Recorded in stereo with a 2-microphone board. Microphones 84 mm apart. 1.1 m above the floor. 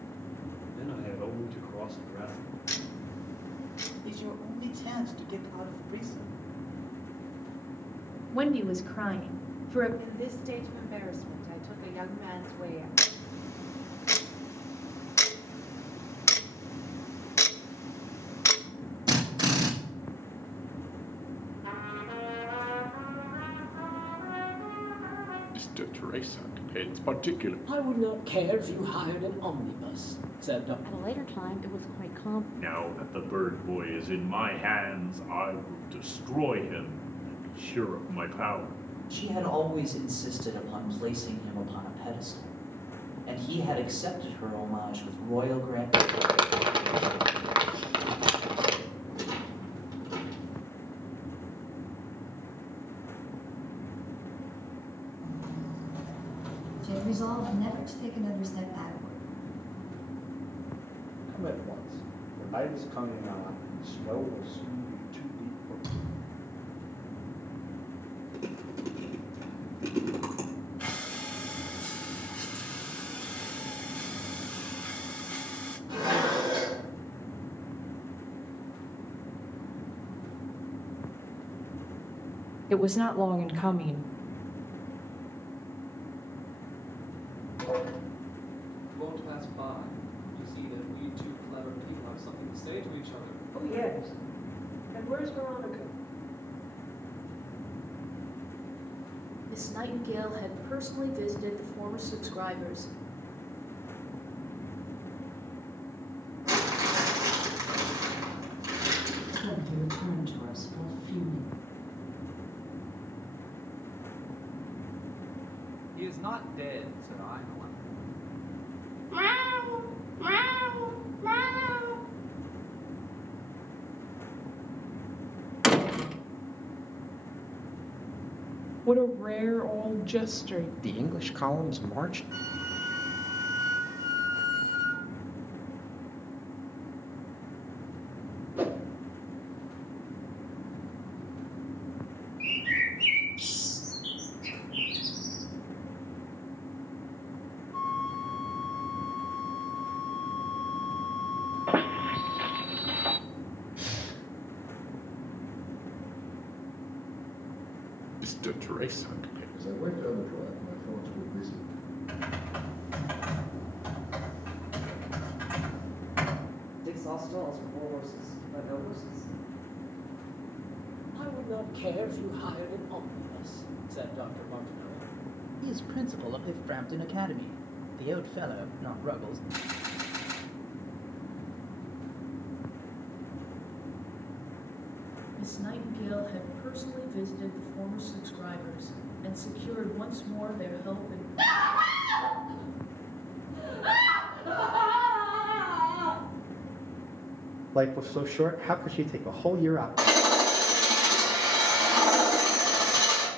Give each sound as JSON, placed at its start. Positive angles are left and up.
{"t": 0.8, "sound": "a man speaking", "side_deg": 25, "distance_m": 1.5}
{"t": 2.7, "sound": "ticking", "side_deg": 35, "distance_m": 1.2}
{"t": 4.0, "sound": "a man speaking", "side_deg": -70, "distance_m": 3.0}
{"t": 8.3, "sound": "a woman speaking", "side_deg": 0, "distance_m": 1.3}
{"t": 10.0, "sound": "a woman speaking", "side_deg": -35, "distance_m": 1.9}
{"t": 13.0, "sound": "ticking", "side_deg": 35, "distance_m": 0.6}
{"t": 19.1, "sound": "a drill", "side_deg": -60, "distance_m": 2.5}
{"t": 21.6, "sound": "a trumpet", "side_deg": -80, "distance_m": 5.0}
{"t": 25.6, "sound": "a man speaking", "side_deg": 20, "distance_m": 0.8}
{"t": 27.7, "sound": "a man speaking", "side_deg": -85, "distance_m": 1.5}
{"t": 30.9, "sound": "a woman speaking", "side_deg": 20, "distance_m": 0.6}
{"t": 32.5, "sound": "a man speaking", "side_deg": -15, "distance_m": 1.1}
{"t": 39.1, "sound": "a man speaking", "side_deg": -75, "distance_m": 3.5}
{"t": 45.9, "sound": "crumpling", "side_deg": -70, "distance_m": 0.7}
{"t": 49.1, "sound": "a rattle", "side_deg": -50, "distance_m": 2.5}
{"t": 55.2, "sound": "footsteps", "side_deg": -35, "distance_m": 2.0}
{"t": 56.8, "sound": "a woman speaking", "side_deg": -60, "distance_m": 7.5}
{"t": 61.3, "sound": "a man speaking", "side_deg": -65, "distance_m": 4.5}
{"t": 65.8, "sound": "a thud", "side_deg": -60, "distance_m": 7.0}
{"t": 68.3, "sound": "chewing", "side_deg": -40, "distance_m": 3.0}
{"t": 70.8, "sound": "breathing", "side_deg": 15, "distance_m": 1.1}
{"t": 75.9, "sound": "dishes clattering", "side_deg": -70, "distance_m": 5.5}
{"t": 82.7, "sound": "a woman speaking", "side_deg": -10, "distance_m": 0.9}
{"t": 87.6, "sound": "dishes clattering", "side_deg": 20, "distance_m": 1.8}
{"t": 88.9, "sound": "a man speaking", "side_deg": -80, "distance_m": 6.0}
{"t": 93.5, "sound": "a woman speaking", "side_deg": 0, "distance_m": 3.0}
{"t": 99.5, "sound": "a woman speaking", "side_deg": -35, "distance_m": 1.9}
{"t": 106.5, "sound": "crumpling", "side_deg": -40, "distance_m": 5.5}
{"t": 109.4, "sound": "a woman speaking", "side_deg": -65, "distance_m": 7.5}
{"t": 116.0, "sound": "a man speaking", "side_deg": -30, "distance_m": 1.4}
{"t": 119.1, "sound": "a cat meowing", "side_deg": -30, "distance_m": 1.2}
{"t": 125.6, "sound": "a door slam", "side_deg": -5, "distance_m": 1.0}
{"t": 128.9, "sound": "a woman speaking", "side_deg": 0, "distance_m": 0.9}
{"t": 130.8, "sound": "a man speaking", "side_deg": 5, "distance_m": 0.9}
{"t": 132.3, "sound": "a flute", "side_deg": -40, "distance_m": 0.8}
{"t": 138.6, "sound": "a whoosh", "side_deg": -20, "distance_m": 0.6}
{"t": 142.4, "sound": "a bird", "side_deg": 10, "distance_m": 3.0}
{"t": 147.7, "sound": "a flute", "side_deg": 10, "distance_m": 0.7}
{"t": 151.7, "sound": "a squeak", "side_deg": -20, "distance_m": 0.6}
{"t": 153.8, "sound": "breathing", "side_deg": -20, "distance_m": 3.0}
{"t": 158.2, "sound": "a man speaking", "side_deg": -30, "distance_m": 0.9}
{"t": 159.5, "sound": "a man speaking", "side_deg": -70, "distance_m": 6.0}
{"t": 162.1, "sound": "typing on a keyboard", "side_deg": -20, "distance_m": 3.5}
{"t": 166.8, "sound": "a man speaking", "side_deg": -65, "distance_m": 3.0}
{"t": 171.2, "sound": "a man speaking", "side_deg": -85, "distance_m": 3.0}
{"t": 175.6, "sound": "a man speaking", "side_deg": -65, "distance_m": 0.5}
{"t": 179.5, "sound": "a camera shutter", "side_deg": -40, "distance_m": 5.5}
{"t": 185.4, "sound": "a woman speaking", "side_deg": 25, "distance_m": 4.0}
{"t": 191.4, "sound": "a scream", "side_deg": -60, "distance_m": 1.6}
{"t": 197.8, "sound": "a man speaking", "side_deg": -40, "distance_m": 0.7}
{"t": 200.0, "sound": "hammering", "side_deg": -50, "distance_m": 4.5}